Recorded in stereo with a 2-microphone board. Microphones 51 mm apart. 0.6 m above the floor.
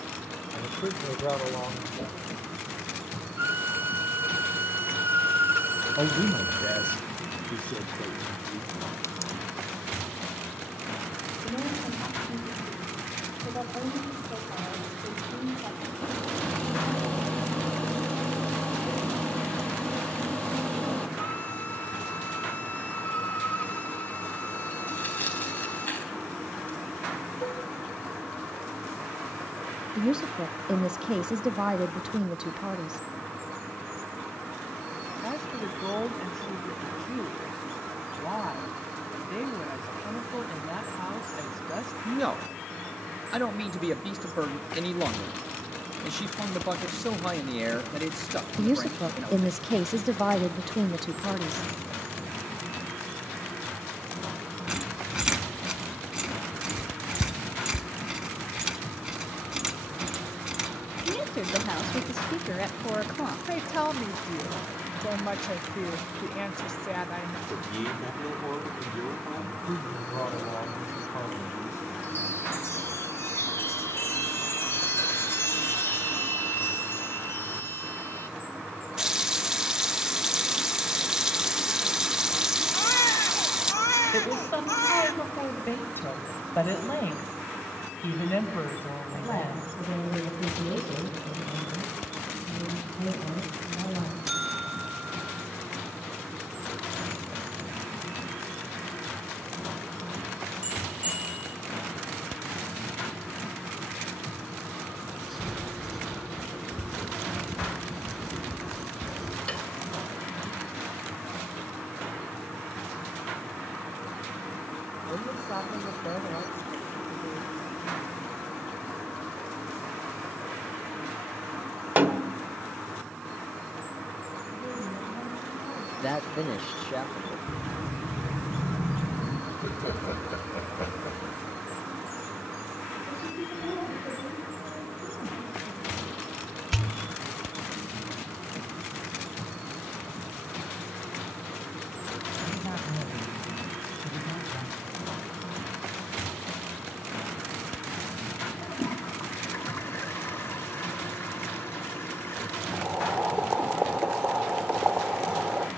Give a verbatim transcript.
And it's pushing the grout along. I'll do my best to still stay easy. The man can actually see, so that only so far is fifteen seconds. The usufruct in this case is divided between the two parties. As for the gold and silver and jewelry, why? They were as plentiful in that house as dust? No. I don't mean to be a beast of burden any longer. And she flung the bucket so high in the air that it stuck in the usufruct in, in this case is divided between the two parties. The house with the speaker at four o'clock. Pray tell me, dear, though much I fear, the answer sad I know. But ye have no organ in your home? And pushing the grout along, this is hardly useful to me. It was some time before Beethoven, but at length, even emperors are only men. Is there any appreciation for the emperor? I mean, hey, Ernest, my line. When you're sampling up there, there aren't spaces to do it. That finished Schaffenburg. But she keeps it low because it keeps it very calm. He did not know where he went. He did not want to.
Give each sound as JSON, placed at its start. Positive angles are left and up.
{"t": 0.5, "sound": "a man speaking", "side_deg": 50, "distance_m": 1.7}
{"t": 1.9, "sound": "a whoosh", "side_deg": 35, "distance_m": 4.0}
{"t": 3.4, "sound": "a violin", "side_deg": -45, "distance_m": 0.7}
{"t": 6.0, "sound": "a man speaking", "side_deg": 30, "distance_m": 0.7}
{"t": 9.0, "sound": "a pop", "side_deg": 75, "distance_m": 1.2}
{"t": 11.4, "sound": "a woman speaking", "side_deg": 5, "distance_m": 3.0}
{"t": 15.8, "sound": "a hair dryer", "side_deg": 25, "distance_m": 5.5}
{"t": 21.2, "sound": "a violin", "side_deg": 35, "distance_m": 1.4}
{"t": 24.9, "sound": "tearing paper", "side_deg": 35, "distance_m": 3.5}
{"t": 27.4, "sound": "dishes clattering", "side_deg": 80, "distance_m": 2.0}
{"t": 29.9, "sound": "a woman speaking", "side_deg": -15, "distance_m": 0.6}
{"t": 35.2, "sound": "a woman speaking", "side_deg": 10, "distance_m": 0.9}
{"t": 42.0, "sound": "a man speaking", "side_deg": -5, "distance_m": 0.8}
{"t": 48.6, "sound": "a woman speaking", "side_deg": -5, "distance_m": 0.6}
{"t": 54.7, "sound": "a squeak", "side_deg": -15, "distance_m": 1.0}
{"t": 61.1, "sound": "a woman speaking", "side_deg": 15, "distance_m": 0.7}
{"t": 63.5, "sound": "a woman speaking", "side_deg": 15, "distance_m": 0.6}
{"t": 67.5, "sound": "a man speaking", "side_deg": 10, "distance_m": 1.9}
{"t": 69.4, "sound": "a man speaking", "side_deg": 75, "distance_m": 3.5}
{"t": 72.0, "sound": "a chime", "side_deg": 55, "distance_m": 1.8}
{"t": 79.0, "sound": "a running tap", "side_deg": -10, "distance_m": 0.6}
{"t": 82.7, "sound": "a baby crying", "side_deg": 80, "distance_m": 1.1}
{"t": 84.1, "sound": "a woman speaking", "side_deg": 45, "distance_m": 3.5}
{"t": 89.1, "sound": "a woman speaking", "side_deg": 60, "distance_m": 4.5}
{"t": 94.3, "sound": "a buzzer", "side_deg": -5, "distance_m": 1.5}
{"t": 100.6, "sound": "a bell", "side_deg": -20, "distance_m": 3.0}
{"t": 105.2, "sound": "writing", "side_deg": 0, "distance_m": 9.0}
{"t": 109.5, "sound": "a piano", "side_deg": 25, "distance_m": 1.2}
{"t": 115.1, "sound": "a woman speaking", "side_deg": 55, "distance_m": 2.5}
{"t": 122.0, "sound": "a snare drum", "side_deg": -35, "distance_m": 0.8}
{"t": 124.5, "sound": "a woman speaking", "side_deg": 60, "distance_m": 4.0}
{"t": 126.0, "sound": "a man speaking", "side_deg": 15, "distance_m": 0.6}
{"t": 127.5, "sound": "a whoosh", "side_deg": 60, "distance_m": 1.3}
{"t": 129.5, "sound": "laughter", "side_deg": 45, "distance_m": 2.5}
{"t": 133.1, "sound": "a woman speaking", "side_deg": 65, "distance_m": 8.5}
{"t": 136.7, "sound": "a pop", "side_deg": 0, "distance_m": 0.7}
{"t": 142.4, "sound": "a man speaking", "side_deg": 65, "distance_m": 3.0}
{"t": 148.6, "sound": "a toilet flushing", "side_deg": 50, "distance_m": 0.6}
{"t": 152.7, "sound": "boiling", "side_deg": -25, "distance_m": 1.0}